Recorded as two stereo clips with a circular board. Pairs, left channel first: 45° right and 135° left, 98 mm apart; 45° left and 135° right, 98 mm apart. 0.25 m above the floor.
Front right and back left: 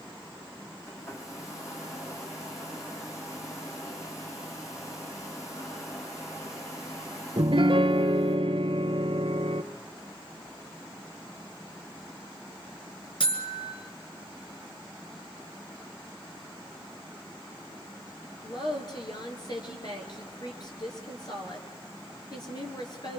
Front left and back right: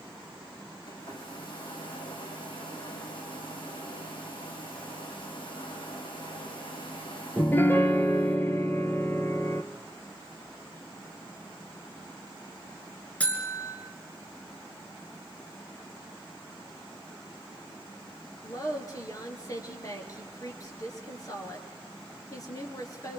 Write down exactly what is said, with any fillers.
Woe to yon sedgy bank, he creeps disconsolate, his numerous foes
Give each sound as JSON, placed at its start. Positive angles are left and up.
{"t": 0.9, "sound": "a hair dryer", "azimuth_deg": 10, "distance_m": 4.5}
{"t": 7.4, "sound": "a piano", "azimuth_deg": 115, "distance_m": 0.9}
{"t": 13.2, "sound": "a buzzer", "azimuth_deg": -30, "distance_m": 2.5}
{"t": 18.4, "sound": "a woman speaking", "azimuth_deg": -5, "distance_m": 3.5}